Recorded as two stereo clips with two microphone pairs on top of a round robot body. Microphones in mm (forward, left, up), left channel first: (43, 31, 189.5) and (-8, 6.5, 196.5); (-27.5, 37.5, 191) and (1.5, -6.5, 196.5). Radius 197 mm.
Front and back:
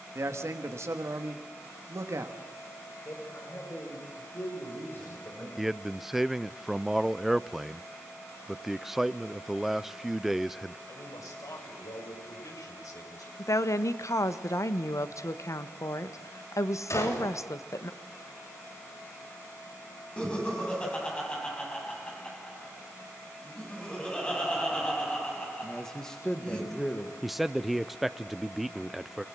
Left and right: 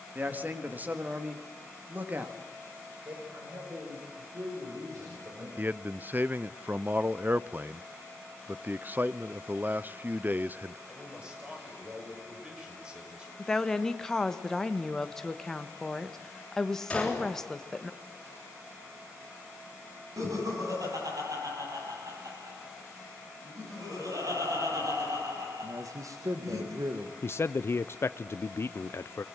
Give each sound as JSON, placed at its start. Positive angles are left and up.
{"t": 0.1, "sound": "a man speaking", "azimuth_deg": -115, "distance_m": 1.8}
{"t": 3.0, "sound": "a man speaking", "azimuth_deg": -25, "distance_m": 5.5}
{"t": 5.6, "sound": "a man speaking", "azimuth_deg": -55, "distance_m": 0.8}
{"t": 10.9, "sound": "a man speaking", "azimuth_deg": 20, "distance_m": 6.5}
{"t": 13.4, "sound": "a woman speaking", "azimuth_deg": 45, "distance_m": 1.3}
{"t": 16.9, "sound": "a gunshot", "azimuth_deg": 50, "distance_m": 7.0}
{"t": 20.2, "sound": "laughter", "azimuth_deg": -45, "distance_m": 7.5}
{"t": 25.6, "sound": "a man speaking", "azimuth_deg": -50, "distance_m": 1.9}
{"t": 27.2, "sound": "a man speaking", "azimuth_deg": 110, "distance_m": 0.7}